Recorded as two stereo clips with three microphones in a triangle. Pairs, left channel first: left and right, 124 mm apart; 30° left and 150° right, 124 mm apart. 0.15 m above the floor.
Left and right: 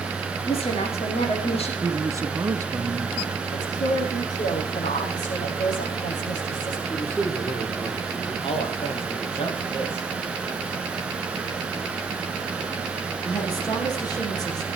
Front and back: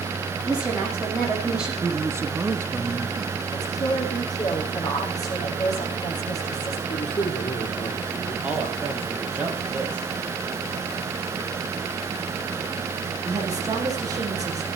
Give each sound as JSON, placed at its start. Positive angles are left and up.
{"t": 0.5, "sound": "a woman speaking", "azimuth_deg": 125, "distance_m": 7.0}
{"t": 1.8, "sound": "a woman speaking", "azimuth_deg": -115, "distance_m": 1.4}
{"t": 3.5, "sound": "a woman speaking", "azimuth_deg": 90, "distance_m": 8.0}
{"t": 6.9, "sound": "a man speaking", "azimuth_deg": 15, "distance_m": 3.0}
{"t": 8.4, "sound": "a man speaking", "azimuth_deg": 130, "distance_m": 4.5}
{"t": 13.3, "sound": "a woman speaking", "azimuth_deg": 145, "distance_m": 7.0}